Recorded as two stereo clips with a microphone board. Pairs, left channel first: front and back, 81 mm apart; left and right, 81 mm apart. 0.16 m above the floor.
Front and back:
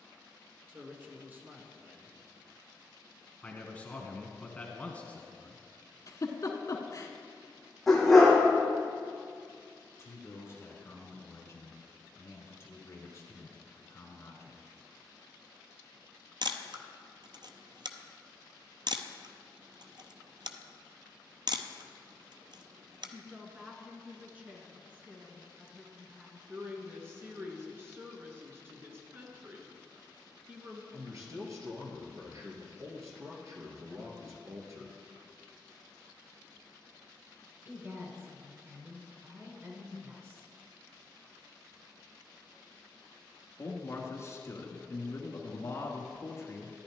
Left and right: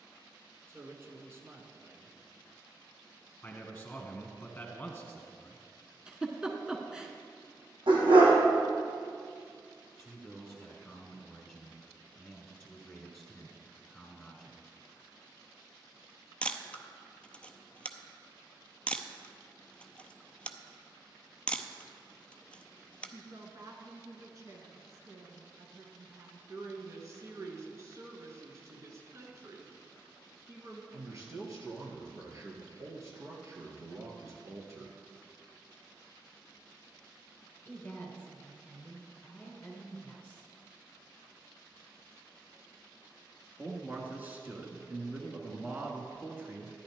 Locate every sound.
0.7 s a man speaking: 130° right, 1.7 m
3.4 s a man speaking: 50° left, 1.8 m
6.1 s a giggle: 10° right, 1.2 m
7.9 s a dog barking: 85° right, 3 m
10.0 s a man speaking: 5° left, 1.8 m
16.4 s a camera shutter: 165° left, 0.6 m
23.1 s a woman speaking: 115° right, 1.8 m
26.5 s a woman speaking: 125° right, 2.0 m
30.9 s a man speaking: 135° right, 2.5 m
37.6 s a woman speaking: 150° left, 1.8 m
43.6 s a man speaking: 30° right, 1.4 m